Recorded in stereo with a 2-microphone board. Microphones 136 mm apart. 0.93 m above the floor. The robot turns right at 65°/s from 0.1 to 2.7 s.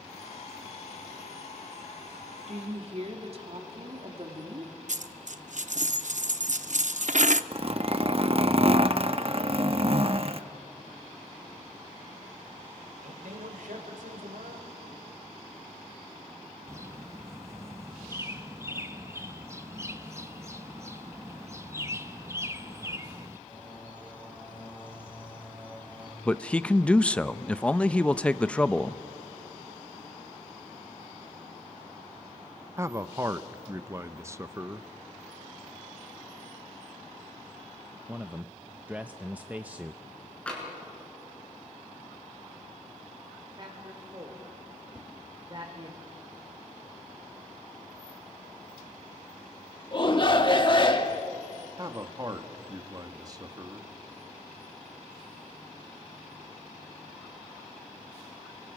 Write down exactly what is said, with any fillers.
Do you hear the talking of the loon? But he can do so, if only he will take the trouble. Have a heart, replied the sufferer. One of them, dressed in a spacesuit. Factor four. That is. Have a heart, replied the sufferer.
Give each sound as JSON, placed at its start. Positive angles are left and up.
{"t": 2.5, "sound": "a woman speaking", "side_deg": -60, "distance_m": 2.5}
{"t": 4.9, "sound": "a dropped coin", "side_deg": -65, "distance_m": 0.6}
{"t": 7.5, "sound": "a zipper", "side_deg": -45, "distance_m": 0.8}
{"t": 13.0, "sound": "a man speaking", "side_deg": -75, "distance_m": 3.5}
{"t": 16.7, "sound": "a bird", "side_deg": -20, "distance_m": 0.8}
{"t": 23.5, "sound": "a bird", "side_deg": 15, "distance_m": 4.5}
{"t": 26.2, "sound": "a man speaking", "side_deg": 10, "distance_m": 0.5}
{"t": 32.8, "sound": "a man speaking", "side_deg": -20, "distance_m": 0.7}
{"t": 38.1, "sound": "a man speaking", "side_deg": -10, "distance_m": 0.5}
{"t": 40.5, "sound": "tapping", "side_deg": 10, "distance_m": 6.0}
{"t": 43.6, "sound": "a man speaking", "side_deg": -30, "distance_m": 2.5}
{"t": 44.9, "sound": "a whoosh", "side_deg": -10, "distance_m": 2.0}
{"t": 49.9, "sound": "a shout", "side_deg": 35, "distance_m": 1.6}
{"t": 51.8, "sound": "a man speaking", "side_deg": -25, "distance_m": 1.5}